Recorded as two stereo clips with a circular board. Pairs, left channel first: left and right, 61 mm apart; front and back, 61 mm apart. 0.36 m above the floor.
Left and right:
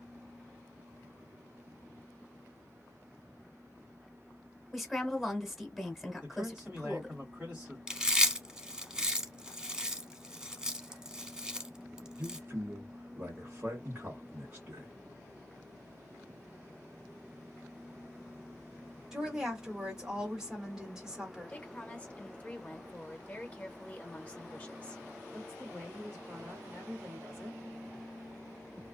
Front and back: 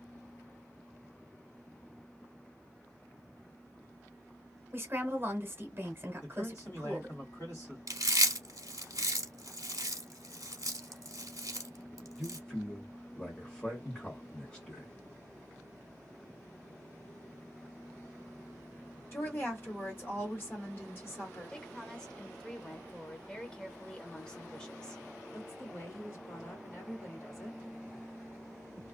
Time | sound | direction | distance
4.7 | a woman speaking | straight behind | 1.1 m
6.2 | a man speaking | 20° right | 1.6 m
7.9 | chewing | 170° right | 0.6 m
12.2 | a man speaking | 65° right | 1.1 m
19.1 | a woman speaking | 15° right | 1.6 m
21.5 | a woman speaking | 60° left | 0.8 m
25.3 | a woman speaking | 30° right | 1.5 m